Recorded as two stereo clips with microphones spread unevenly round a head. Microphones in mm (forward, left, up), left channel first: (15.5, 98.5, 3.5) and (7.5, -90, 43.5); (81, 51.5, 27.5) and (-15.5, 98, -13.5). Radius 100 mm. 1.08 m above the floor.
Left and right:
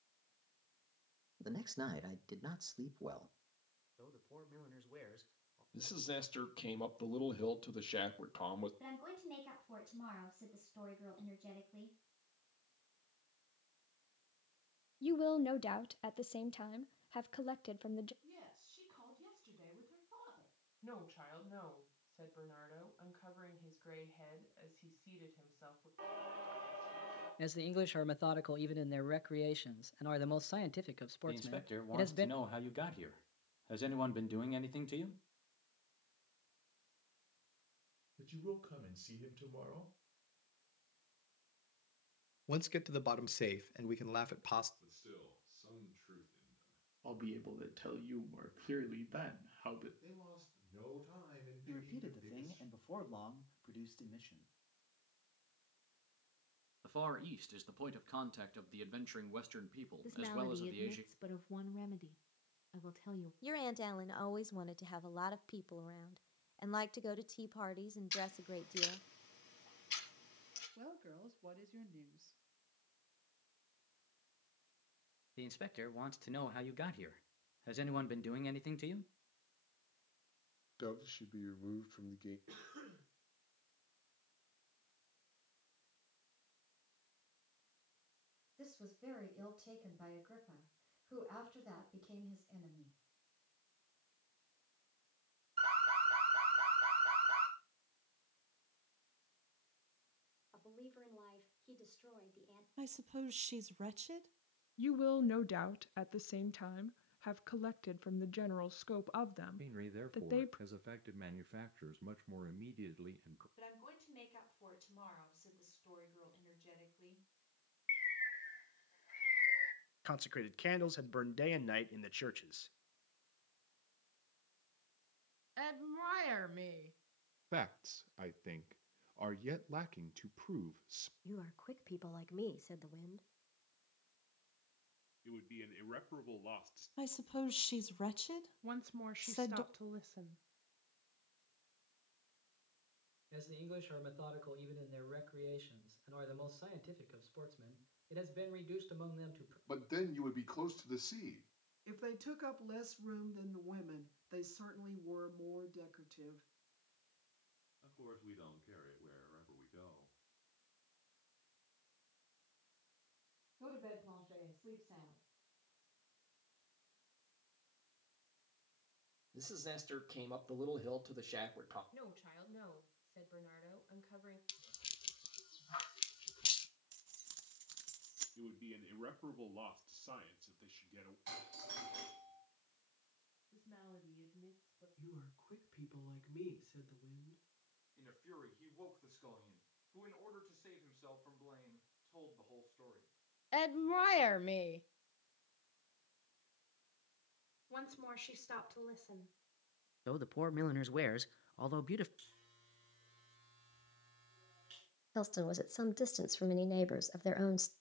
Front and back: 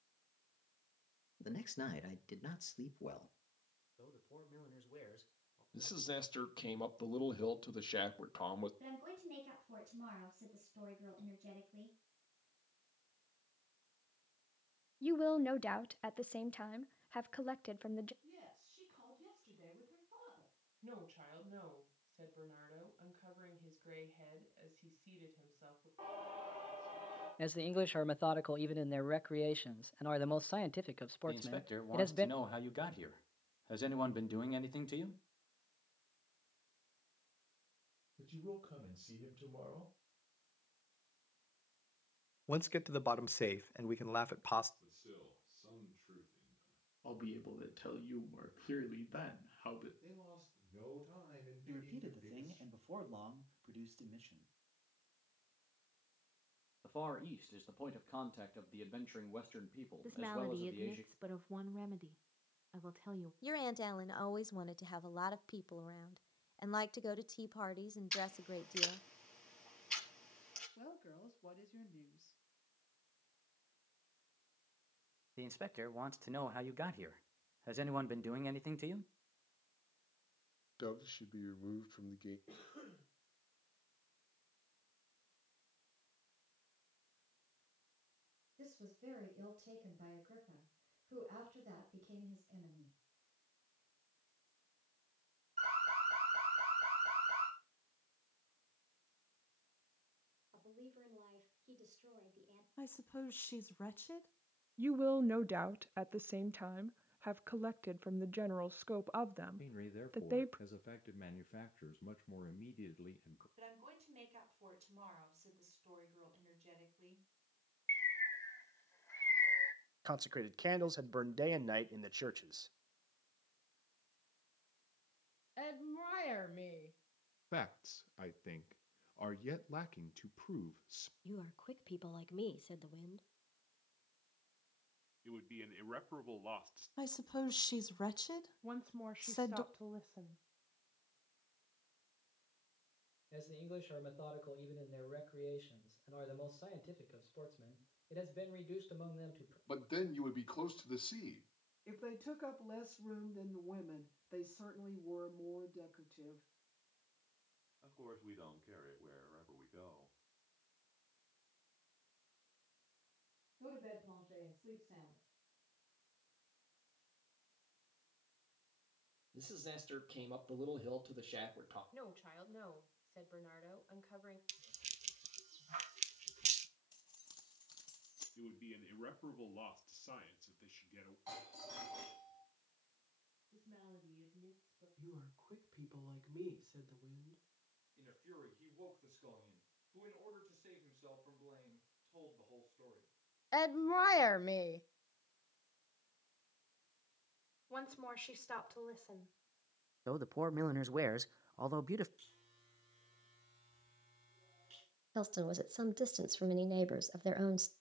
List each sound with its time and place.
1.4 s a man speaking: 20° right, 1.2 m
4.0 s a man speaking: 5° right, 4 m
5.7 s a man speaking: 25° left, 1.5 m
8.8 s a woman speaking: straight behind, 6.5 m
15.0 s a woman speaking: 75° left, 0.5 m
18.2 s a woman speaking: 160° right, 9.5 m
20.8 s a woman speaking: 165° left, 6 m
26.0 s singing: 140° right, 10 m
27.4 s a man speaking: 55° left, 0.5 m
31.3 s a man speaking: 30° left, 1.5 m
38.2 s a man speaking: 140° right, 4 m
42.5 s a man speaking: 50° left, 0.7 m
44.8 s a man speaking: 150° right, 10 m
47.0 s a man speaking: 40° right, 1.7 m
50.0 s a man speaking: 165° right, 10 m
51.7 s a man speaking: 150° left, 1.8 m
56.8 s a man speaking: 110° right, 1.2 m
60.0 s a woman speaking: 100° left, 0.8 m
63.4 s a woman speaking: 40° left, 0.5 m
68.1 s scissors: 50° left, 4.5 m
70.8 s a woman speaking: 45° right, 1.8 m
75.4 s a man speaking: 100° left, 1.0 m
80.8 s a man speaking: 30° left, 1.1 m
82.5 s a cough: 110° right, 3.5 m
88.6 s a woman speaking: straight behind, 6 m
95.6 s an alarm: 155° right, 4.5 m
100.5 s a woman speaking: 175° left, 3 m
102.8 s a woman speaking: 125° right, 0.7 m
104.8 s a woman speaking: 85° left, 0.5 m
109.6 s a man speaking: 55° right, 0.6 m
113.6 s a woman speaking: 145° left, 5.5 m
117.9 s a bird: 35° left, 1.8 m
120.0 s a man speaking: 105° left, 0.6 m
125.6 s a woman speaking: 85° right, 1.0 m
127.5 s a man speaking: 40° right, 0.6 m
131.2 s a woman speaking: 20° left, 0.8 m
135.2 s a man speaking: 90° left, 1.3 m
137.0 s a woman speaking: 35° left, 1.2 m
138.6 s a woman speaking: 135° right, 0.8 m
143.3 s a man speaking: 75° right, 3.5 m
149.7 s a man speaking: 20° left, 2 m
151.9 s a woman speaking: 110° right, 1.8 m
157.8 s a man speaking: 80° left, 2.5 m
163.6 s a woman speaking: 165° right, 8 m
169.3 s a man speaking: 170° right, 1.9 m
171.9 s a woman speaking: 50° left, 5 m
174.5 s a rattle: 150° left, 0.6 m
176.9 s keys jangling: 75° right, 0.8 m
178.4 s a man speaking: 25° right, 1.7 m
181.3 s a doorbell: 130° right, 7.5 m
183.5 s a woman speaking: 165° left, 6 m
185.0 s a woman speaking: 105° left, 3 m
188.0 s a man speaking: 170° left, 8 m
193.5 s a woman speaking: 45° left, 0.6 m
197.7 s a woman speaking: 50° left, 4 m
200.1 s a man speaking: 105° left, 0.5 m
202.2 s a buzzer: 145° right, 9.5 m
205.2 s a woman speaking: 145° left, 0.7 m